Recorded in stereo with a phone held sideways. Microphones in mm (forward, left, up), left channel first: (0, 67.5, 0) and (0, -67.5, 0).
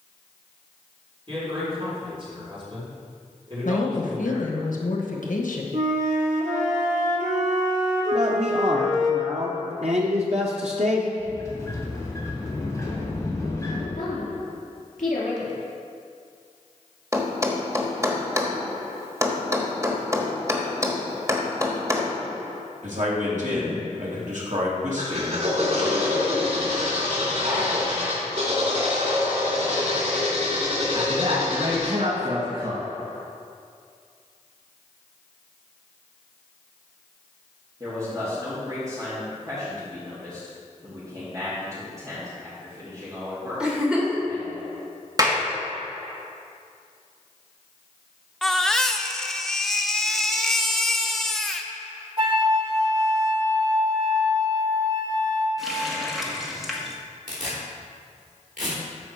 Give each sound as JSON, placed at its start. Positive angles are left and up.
{"t": 1.3, "sound": "a man speaking", "side_deg": -40, "distance_m": 3.5}
{"t": 3.6, "sound": "a woman speaking", "side_deg": 90, "distance_m": 1.2}
{"t": 5.7, "sound": "a flute", "side_deg": -80, "distance_m": 1.6}
{"t": 8.1, "sound": "a man speaking", "side_deg": -55, "distance_m": 0.8}
{"t": 11.2, "sound": "a sliding door", "side_deg": 25, "distance_m": 1.9}
{"t": 14.0, "sound": "a woman speaking", "side_deg": 80, "distance_m": 3.5}
{"t": 17.1, "sound": "a thud", "side_deg": -20, "distance_m": 1.2}
{"t": 22.8, "sound": "a man speaking", "side_deg": -70, "distance_m": 2.5}
{"t": 25.0, "sound": "a drill", "side_deg": -70, "distance_m": 3.0}
{"t": 30.9, "sound": "a man speaking", "side_deg": -55, "distance_m": 1.9}
{"t": 37.8, "sound": "a man speaking", "side_deg": -30, "distance_m": 3.0}
{"t": 43.6, "sound": "a giggle", "side_deg": -5, "distance_m": 2.5}
{"t": 45.2, "sound": "a clap", "side_deg": -30, "distance_m": 1.9}
{"t": 48.4, "sound": "a baby crying", "side_deg": 5, "distance_m": 0.5}
{"t": 52.2, "sound": "a flute", "side_deg": -40, "distance_m": 1.4}
{"t": 55.6, "sound": "a running tap", "side_deg": 0, "distance_m": 1.4}
{"t": 57.3, "sound": "tearing paper", "side_deg": -85, "distance_m": 3.0}